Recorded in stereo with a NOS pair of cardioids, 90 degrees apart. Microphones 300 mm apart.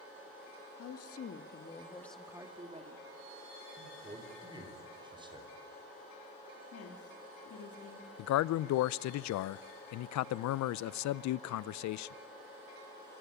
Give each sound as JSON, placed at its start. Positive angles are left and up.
{"t": 0.8, "sound": "a woman speaking", "azimuth_deg": 60, "distance_m": 2.0}
{"t": 3.8, "sound": "a man speaking", "azimuth_deg": -15, "distance_m": 5.0}
{"t": 6.7, "sound": "a woman speaking", "azimuth_deg": 50, "distance_m": 3.0}
{"t": 8.2, "sound": "a man speaking", "azimuth_deg": 65, "distance_m": 0.6}